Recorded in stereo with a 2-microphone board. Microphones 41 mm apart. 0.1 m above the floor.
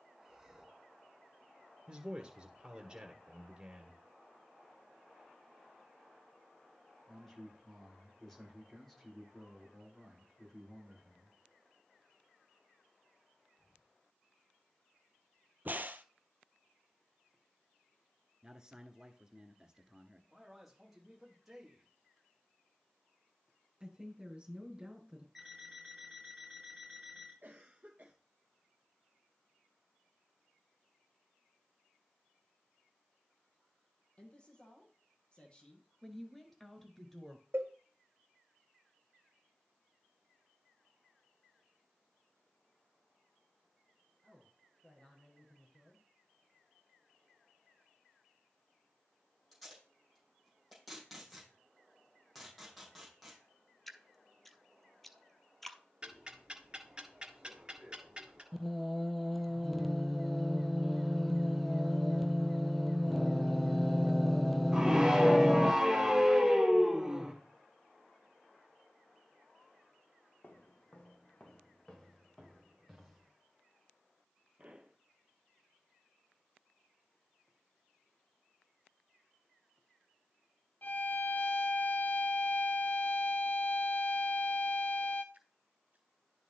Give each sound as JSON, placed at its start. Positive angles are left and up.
{"t": 0.2, "sound": "breathing", "side_deg": -10, "distance_m": 5.5}
{"t": 1.9, "sound": "a man speaking", "side_deg": -25, "distance_m": 1.6}
{"t": 7.1, "sound": "a man speaking", "side_deg": 5, "distance_m": 5.5}
{"t": 13.6, "sound": "whispering", "side_deg": -30, "distance_m": 2.5}
{"t": 15.7, "sound": "a crack", "side_deg": -50, "distance_m": 0.5}
{"t": 18.4, "sound": "a man speaking", "side_deg": -20, "distance_m": 1.2}
{"t": 20.3, "sound": "a man speaking", "side_deg": -5, "distance_m": 5.5}
{"t": 23.8, "sound": "a woman speaking", "side_deg": -20, "distance_m": 5.0}
{"t": 25.4, "sound": "an alarm clock", "side_deg": -5, "distance_m": 5.0}
{"t": 27.4, "sound": "a cough", "side_deg": -35, "distance_m": 1.8}
{"t": 34.2, "sound": "a man speaking", "side_deg": 30, "distance_m": 3.0}
{"t": 36.0, "sound": "a woman speaking", "side_deg": 5, "distance_m": 1.4}
{"t": 37.5, "sound": "a cowbell", "side_deg": -75, "distance_m": 1.2}
{"t": 44.2, "sound": "a man speaking", "side_deg": 20, "distance_m": 4.5}
{"t": 49.5, "sound": "tape being pulled", "side_deg": 0, "distance_m": 4.0}
{"t": 53.9, "sound": "dripping", "side_deg": 5, "distance_m": 0.6}
{"t": 56.0, "sound": "ticking", "side_deg": -25, "distance_m": 1.4}
{"t": 58.5, "sound": "singing", "side_deg": 0, "distance_m": 0.8}
{"t": 64.7, "sound": "a scream", "side_deg": -15, "distance_m": 4.5}
{"t": 70.4, "sound": "footsteps", "side_deg": 55, "distance_m": 1.7}
{"t": 74.6, "sound": "a pop", "side_deg": -40, "distance_m": 2.0}
{"t": 80.8, "sound": "a violin", "side_deg": 50, "distance_m": 0.6}
{"t": 85.3, "sound": "dripping", "side_deg": -45, "distance_m": 2.5}